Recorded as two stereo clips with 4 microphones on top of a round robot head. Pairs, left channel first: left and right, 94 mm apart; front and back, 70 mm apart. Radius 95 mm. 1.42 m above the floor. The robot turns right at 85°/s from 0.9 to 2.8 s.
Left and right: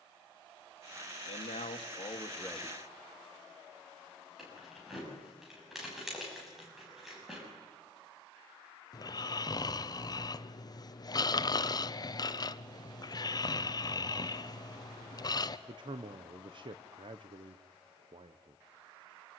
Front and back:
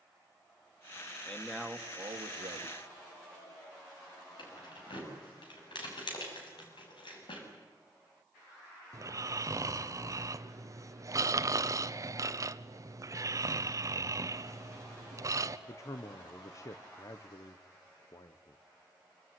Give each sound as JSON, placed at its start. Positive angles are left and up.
{"t": 1.2, "sound": "a man speaking", "azimuth_deg": 70, "distance_m": 2.5}
{"t": 4.4, "sound": "keys jangling", "azimuth_deg": 0, "distance_m": 6.5}
{"t": 8.9, "sound": "snoring", "azimuth_deg": 140, "distance_m": 1.0}
{"t": 15.7, "sound": "a man speaking", "azimuth_deg": -50, "distance_m": 0.8}